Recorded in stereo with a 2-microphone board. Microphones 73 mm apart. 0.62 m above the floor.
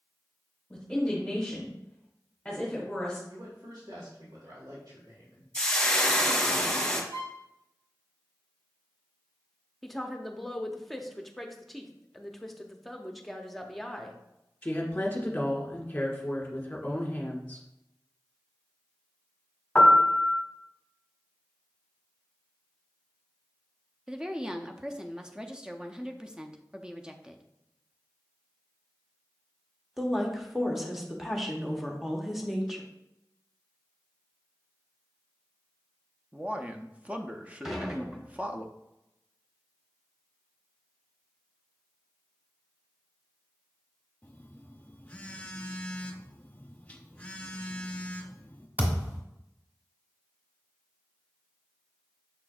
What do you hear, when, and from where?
0.7 s a woman speaking: 10° left (ahead or behind), 1.9 m
3.3 s a man speaking: 70° right (ahead or behind), 2.5 m
5.5 s frying: 10° left (ahead or behind), 1.5 m
7.1 s a violin: 50° right (ahead or behind), 1.8 m
9.8 s a woman speaking: centre (ahead or behind), 0.8 m
14.6 s a woman speaking: 20° left (ahead or behind), 1.6 m
19.8 s a piano: 25° left (ahead or behind), 1.1 m
24.1 s a woman speaking: 10° right (ahead or behind), 0.5 m
30.0 s a woman speaking: 5° right (ahead or behind), 1.0 m
36.3 s a man speaking: 20° right (ahead or behind), 0.5 m
37.6 s dishes clattering: 5° right (ahead or behind), 1.8 m
44.2 s a phone buzzing: 20° left (ahead or behind), 0.6 m
48.8 s a thud: 25° right (ahead or behind), 2.0 m